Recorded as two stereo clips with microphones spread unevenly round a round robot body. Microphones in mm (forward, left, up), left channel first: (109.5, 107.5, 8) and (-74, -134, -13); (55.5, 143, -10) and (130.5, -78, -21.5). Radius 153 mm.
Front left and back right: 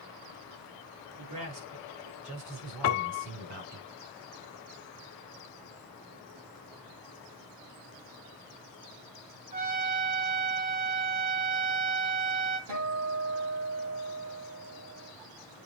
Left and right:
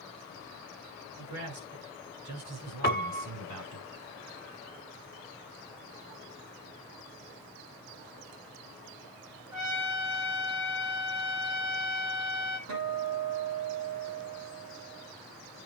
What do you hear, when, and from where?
1.2 s a man speaking: 105° right, 7 m; by 3.8 s 90° right, 5.5 m
2.8 s a piano: 75° left, 1.3 m
9.5 s a trumpet: 95° right, 6 m
12.7 s a guitar: 100° right, 7 m